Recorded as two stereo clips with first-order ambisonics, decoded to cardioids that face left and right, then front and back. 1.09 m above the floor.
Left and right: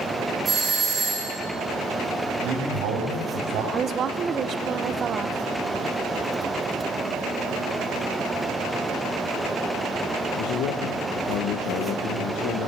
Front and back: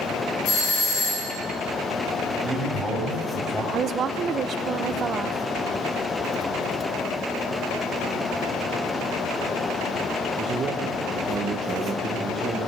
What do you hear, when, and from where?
0.5 s a doorbell: 15° right, 3.5 m
2.4 s a man speaking: 85° right, 2.5 m
3.7 s a woman speaking: 135° right, 0.5 m
10.4 s a man speaking: 115° left, 0.8 m